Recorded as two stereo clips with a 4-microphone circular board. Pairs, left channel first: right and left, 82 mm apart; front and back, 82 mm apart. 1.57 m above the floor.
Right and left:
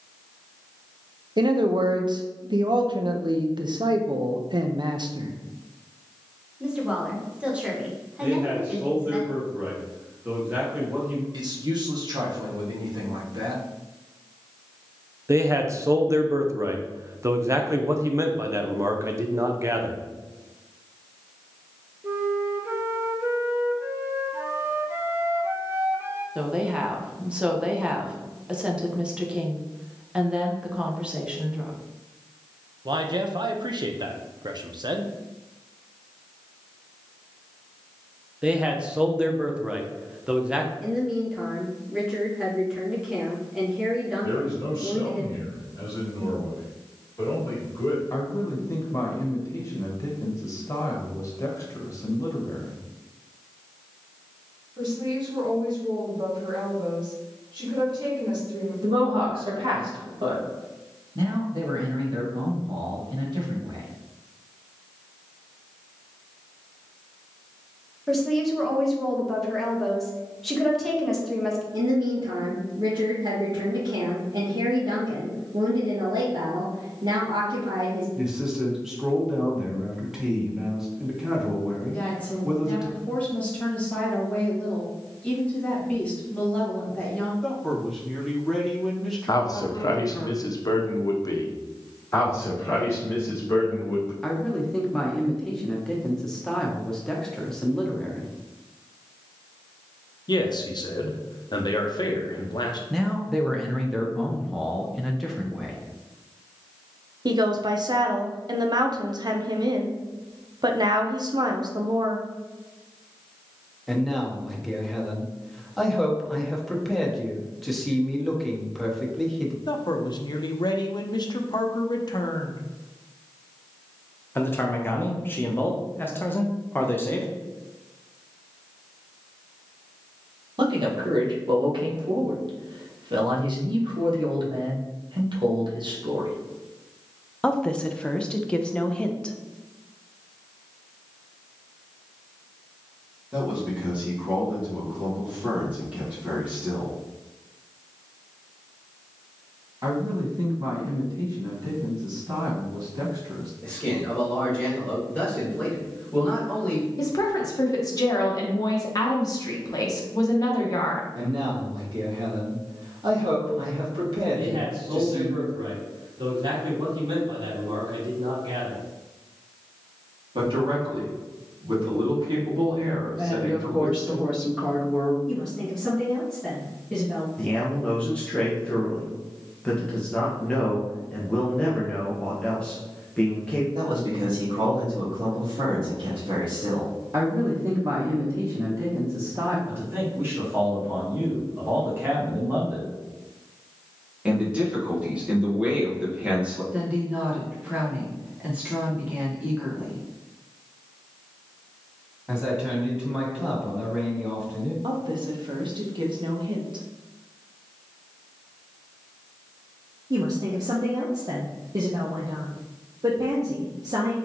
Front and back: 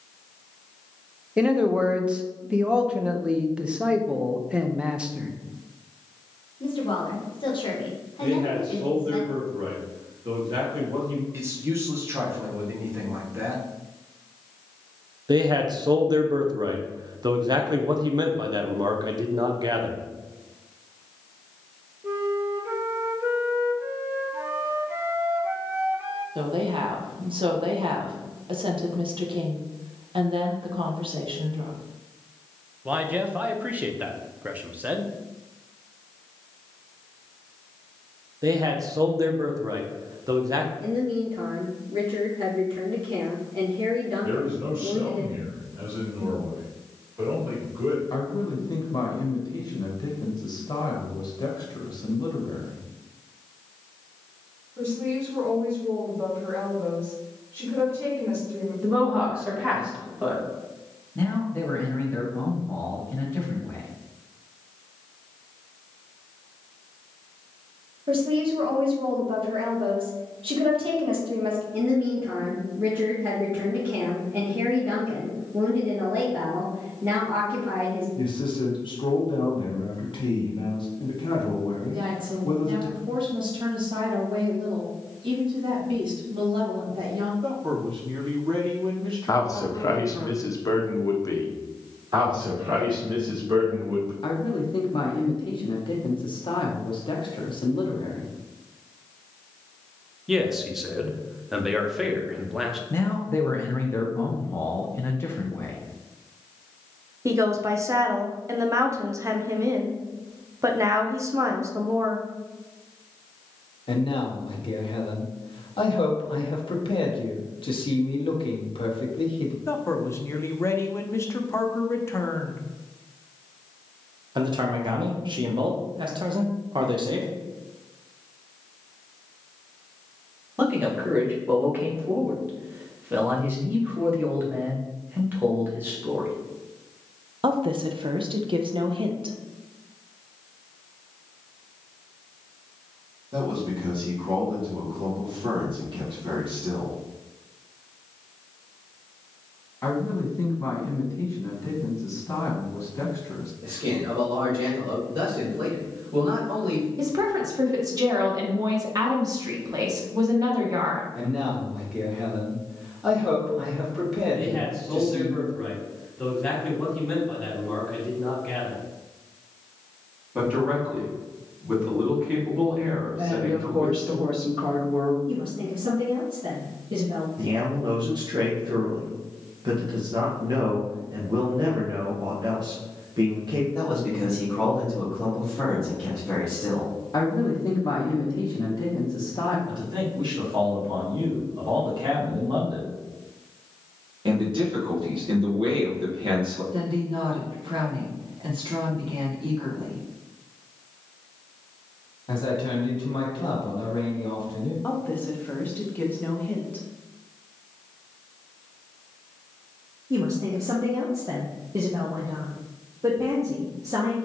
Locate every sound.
1.4 s a man speaking: 105° left, 0.5 m
6.6 s a woman speaking: 15° left, 1.1 m
8.2 s a man speaking: 160° left, 1.9 m
11.3 s a man speaking: 120° left, 1.1 m
15.3 s a man speaking: 145° left, 0.6 m
22.0 s a flute: 135° left, 0.5 m
26.4 s a woman speaking: 170° left, 0.8 m
32.9 s a man speaking: 110° left, 0.5 m
38.4 s a man speaking: 165° left, 0.6 m
40.8 s a woman speaking: 175° left, 1.6 m
44.2 s a man speaking: 140° right, 1.9 m
48.1 s a man speaking: 35° right, 1.0 m
54.8 s a woman speaking: 120° left, 2 m
58.8 s a woman speaking: 100° left, 1.6 m
61.1 s a man speaking: 65° left, 1.7 m
68.1 s a woman speaking: straight behind, 1.1 m
71.7 s a woman speaking: 115° left, 1.7 m
78.2 s a man speaking: 5° left, 1.1 m
81.9 s a woman speaking: 165° right, 1.4 m
87.4 s a man speaking: straight behind, 1.5 m
89.3 s a man speaking: 50° right, 0.7 m
92.1 s a man speaking: 145° right, 1.9 m
94.2 s a man speaking: 5° right, 1.1 m
100.3 s a man speaking: 95° right, 0.7 m
102.9 s a man speaking: straight ahead, 0.5 m
107.2 s a woman speaking: 125° left, 0.6 m
113.9 s a man speaking: straight ahead, 0.9 m
119.7 s a man speaking: 60° right, 0.6 m
124.3 s a man speaking: 155° right, 0.6 m
130.6 s a man speaking: 115° left, 1.1 m
137.4 s a woman speaking: 165° right, 0.5 m
143.3 s a man speaking: 165° left, 1.6 m
149.8 s a man speaking: 60° left, 1.6 m
153.6 s a man speaking: 165° right, 1.9 m
157.0 s a woman speaking: 135° right, 1.1 m
161.1 s a man speaking: 95° left, 1.9 m
164.3 s a man speaking: 85° left, 1.8 m
170.3 s a man speaking: 105° left, 2.0 m
173.2 s a woman speaking: 160° left, 2.0 m
175.3 s a woman speaking: 175° left, 1.6 m
177.4 s a man speaking: 165° right, 0.8 m
183.8 s a man speaking: 80° left, 1.5 m
187.1 s a man speaking: 45° left, 1.0 m
189.7 s a man speaking: 150° left, 1.3 m
194.2 s a man speaking: 165° left, 1.4 m
196.7 s a woman speaking: 165° left, 1.5 m
202.3 s a man speaking: 10° left, 1.4 m
204.8 s a woman speaking: 70° left, 1.0 m
210.1 s a woman speaking: 130° left, 0.7 m